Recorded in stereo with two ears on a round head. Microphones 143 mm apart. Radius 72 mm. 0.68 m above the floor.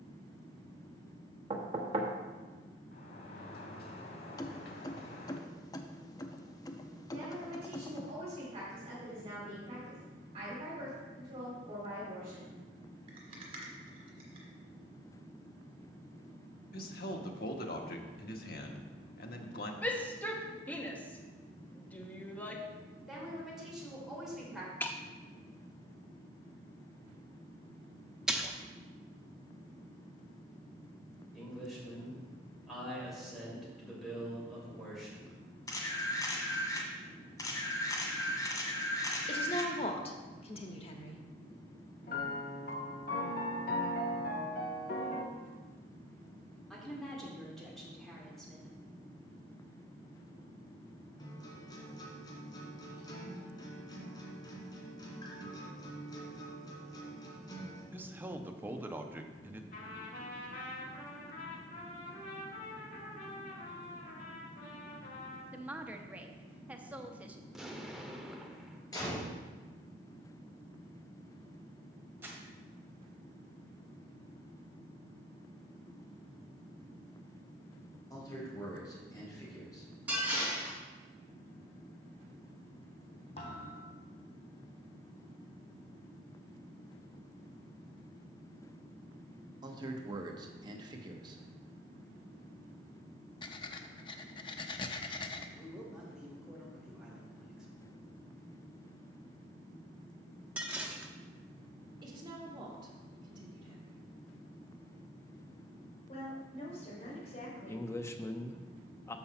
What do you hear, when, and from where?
1.5 s knocking: 30° right (ahead or behind), 1.1 m
2.9 s a sliding door: 60° left (ahead or behind), 1.2 m
4.4 s keys jangling: 20° left (ahead or behind), 0.6 m
7.1 s a woman speaking: 40° right (ahead or behind), 2 m
13.1 s a rattle: 35° right (ahead or behind), 2 m
16.7 s a man speaking: 60° left (ahead or behind), 1.2 m
19.8 s a shout: 10° left (ahead or behind), 1.0 m
23.1 s a woman speaking: 5° right (ahead or behind), 3 m
24.8 s breaking glass: 10° left (ahead or behind), 0.5 m
28.3 s a splash: 5° right (ahead or behind), 0.7 m
31.3 s a man speaking: centre (ahead or behind), 2.5 m
35.7 s a camera shutter: 20° left (ahead or behind), 1.6 m
39.3 s a woman speaking: 35° left (ahead or behind), 1.1 m
42.1 s a piano: 60° left (ahead or behind), 1.2 m
46.7 s a woman speaking: centre (ahead or behind), 2.5 m
51.2 s a guitar: 25° left (ahead or behind), 2.5 m
57.9 s a man speaking: 10° right (ahead or behind), 0.6 m
59.7 s a trumpet: 55° left (ahead or behind), 1.6 m
65.5 s a woman speaking: 10° right (ahead or behind), 0.6 m
67.5 s an explosion: 5° right (ahead or behind), 0.9 m
68.9 s a gunshot: 25° left (ahead or behind), 3 m
72.2 s crumpling: 15° right (ahead or behind), 1.7 m
78.1 s a man speaking: 20° left (ahead or behind), 3 m
80.1 s dishes clattering: 10° right (ahead or behind), 4 m
83.4 s a thud: 40° left (ahead or behind), 2.5 m
89.6 s a man speaking: 25° right (ahead or behind), 0.9 m
93.4 s breathing: 30° left (ahead or behind), 0.5 m
95.5 s a man speaking: 5° right (ahead or behind), 2.5 m
100.6 s dishes clattering: 10° right (ahead or behind), 0.7 m
102.0 s a woman speaking: 25° right (ahead or behind), 2 m
106.1 s a woman speaking: 40° left (ahead or behind), 3 m
107.7 s a man speaking: 15° left (ahead or behind), 0.5 m